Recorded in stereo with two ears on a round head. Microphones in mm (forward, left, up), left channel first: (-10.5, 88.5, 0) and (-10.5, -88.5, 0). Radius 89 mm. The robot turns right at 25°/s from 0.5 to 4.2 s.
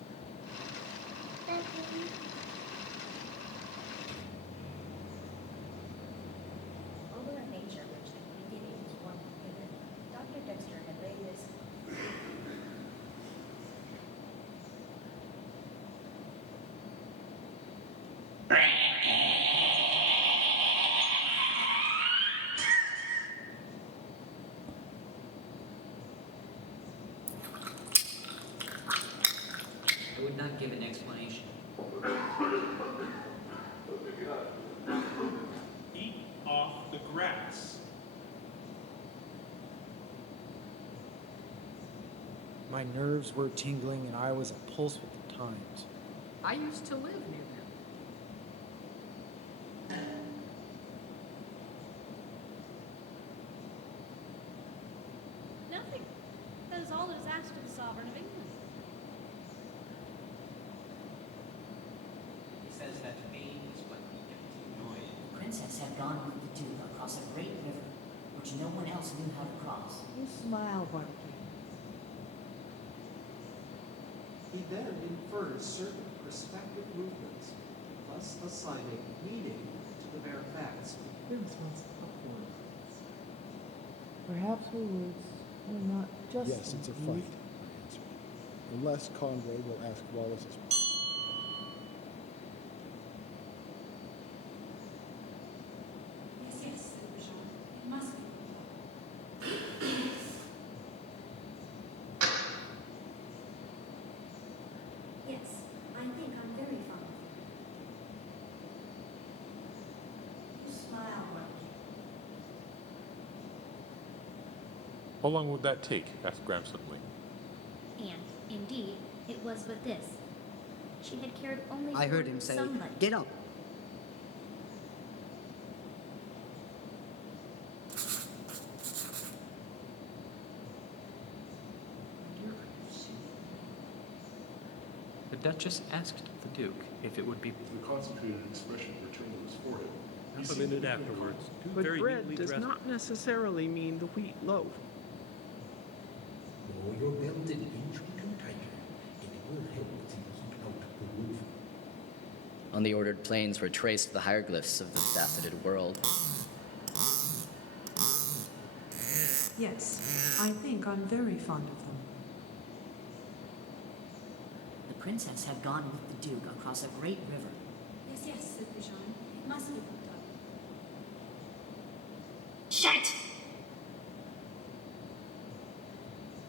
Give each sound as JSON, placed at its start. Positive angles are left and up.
{"t": 1.5, "sound": "a child speaking", "side_deg": -50, "distance_m": 1.4}
{"t": 4.1, "sound": "a microwave", "side_deg": -40, "distance_m": 5.0}
{"t": 7.1, "sound": "a woman speaking", "side_deg": -10, "distance_m": 7.0}
{"t": 11.7, "sound": "a cough", "side_deg": -55, "distance_m": 7.0}
{"t": 18.5, "sound": "a scream", "side_deg": -65, "distance_m": 4.0}
{"t": 24.7, "sound": "tapping", "side_deg": -10, "distance_m": 0.6}
{"t": 27.3, "sound": "chewing", "side_deg": -10, "distance_m": 1.4}
{"t": 30.1, "sound": "a man speaking", "side_deg": -80, "distance_m": 4.0}
{"t": 31.8, "sound": "a cough", "side_deg": 10, "distance_m": 3.5}
{"t": 35.9, "sound": "a man speaking", "side_deg": 45, "distance_m": 3.5}
{"t": 42.7, "sound": "a man speaking", "side_deg": -30, "distance_m": 0.6}
{"t": 46.4, "sound": "a woman speaking", "side_deg": 70, "distance_m": 1.7}
{"t": 49.9, "sound": "a snare drum", "side_deg": -65, "distance_m": 9.0}
{"t": 55.7, "sound": "a woman speaking", "side_deg": -35, "distance_m": 1.1}
{"t": 62.6, "sound": "a man speaking", "side_deg": -5, "distance_m": 9.5}
{"t": 65.2, "sound": "a man speaking", "side_deg": -30, "distance_m": 7.5}
{"t": 70.1, "sound": "a woman speaking", "side_deg": 35, "distance_m": 0.8}
{"t": 74.5, "sound": "a man speaking", "side_deg": -20, "distance_m": 4.0}
{"t": 81.3, "sound": "a woman speaking", "side_deg": -60, "distance_m": 1.5}
{"t": 84.3, "sound": "a woman speaking", "side_deg": -10, "distance_m": 0.8}
{"t": 86.4, "sound": "a man speaking", "side_deg": 35, "distance_m": 0.5}
{"t": 90.7, "sound": "a bell", "side_deg": -35, "distance_m": 6.0}
{"t": 96.4, "sound": "a woman speaking", "side_deg": -85, "distance_m": 8.0}
{"t": 99.4, "sound": "throat clearing", "side_deg": -80, "distance_m": 4.0}
{"t": 102.2, "sound": "a door slam", "side_deg": -90, "distance_m": 7.0}
{"t": 105.2, "sound": "a woman speaking", "side_deg": -40, "distance_m": 4.5}
{"t": 110.5, "sound": "a woman speaking", "side_deg": -85, "distance_m": 9.0}
{"t": 115.2, "sound": "a man speaking", "side_deg": -25, "distance_m": 0.6}
{"t": 118.0, "sound": "a woman speaking", "side_deg": 0, "distance_m": 1.4}
{"t": 121.9, "sound": "a man speaking", "side_deg": 75, "distance_m": 0.9}
{"t": 127.9, "sound": "writing", "side_deg": -80, "distance_m": 1.3}
{"t": 132.2, "sound": "a man speaking", "side_deg": -60, "distance_m": 2.5}
{"t": 135.3, "sound": "a man speaking", "side_deg": 85, "distance_m": 1.2}
{"t": 137.6, "sound": "a man speaking", "side_deg": -80, "distance_m": 3.5}
{"t": 140.3, "sound": "a man speaking", "side_deg": 55, "distance_m": 0.8}
{"t": 141.8, "sound": "a woman speaking", "side_deg": 60, "distance_m": 0.5}
{"t": 146.7, "sound": "a man speaking", "side_deg": 50, "distance_m": 5.5}
{"t": 152.7, "sound": "a man speaking", "side_deg": 45, "distance_m": 0.6}
{"t": 155.0, "sound": "cutlery clinking", "side_deg": -70, "distance_m": 0.9}
{"t": 159.6, "sound": "a woman speaking", "side_deg": 80, "distance_m": 1.5}
{"t": 164.9, "sound": "a man speaking", "side_deg": -70, "distance_m": 1.6}
{"t": 168.1, "sound": "a woman speaking", "side_deg": 50, "distance_m": 4.5}
{"t": 172.7, "sound": "a shout", "side_deg": -5, "distance_m": 4.0}